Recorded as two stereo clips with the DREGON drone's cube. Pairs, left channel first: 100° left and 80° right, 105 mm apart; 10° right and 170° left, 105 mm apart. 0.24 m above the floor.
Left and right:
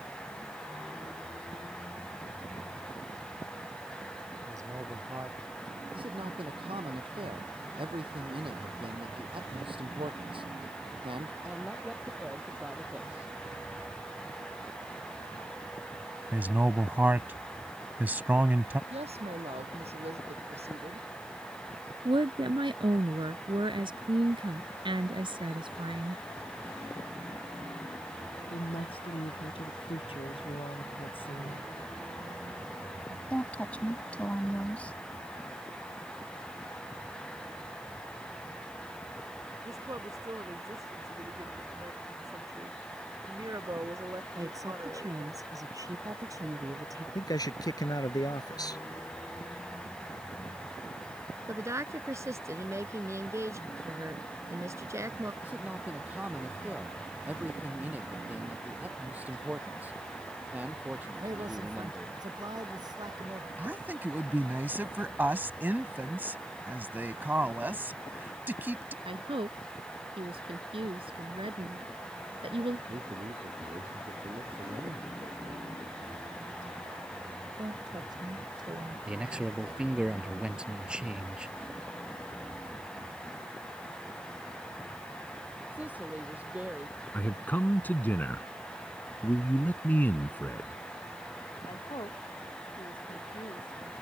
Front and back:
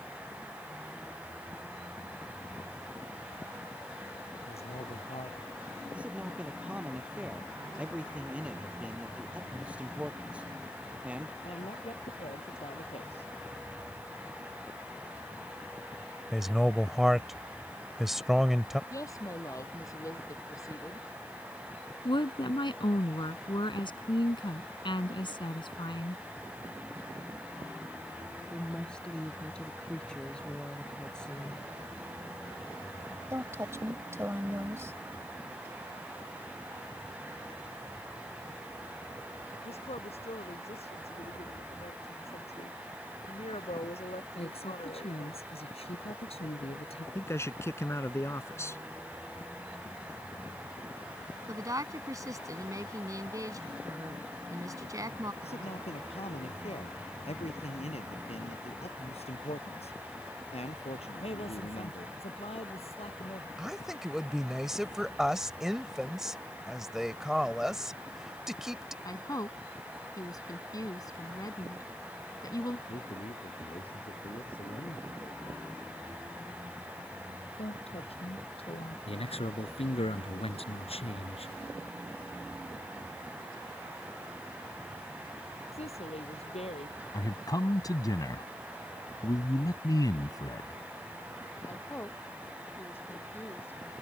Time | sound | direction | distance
4.5 | a man speaking | 20° right | ?
5.9 | a man speaking | 110° right | ?
11.4 | a woman speaking | straight ahead | ?
16.3 | a man speaking | 110° right | ?
18.9 | a woman speaking | 70° right | ?
22.1 | a woman speaking | 45° right | ?
28.5 | a woman speaking | 70° left | ?
33.3 | a woman speaking | 160° left | ?
39.6 | a woman speaking | 20° right | ?
44.4 | a woman speaking | 25° right | ?
47.1 | a man speaking | 50° left | ?
51.5 | a woman speaking | 140° right | ?
55.4 | a man speaking | 5° right | ?
61.1 | a man speaking | 30° right | ?
63.6 | a woman speaking | 110° right | ?
69.0 | a woman speaking | 60° right | ?
72.9 | a man speaking | 40° right | ?
77.6 | a woman speaking | 30° right | ?
79.1 | a man speaking | straight ahead | ?
85.7 | a woman speaking | 5° right | ?
87.1 | a man speaking | 30° left | ?
91.7 | a woman speaking | 60° left | ?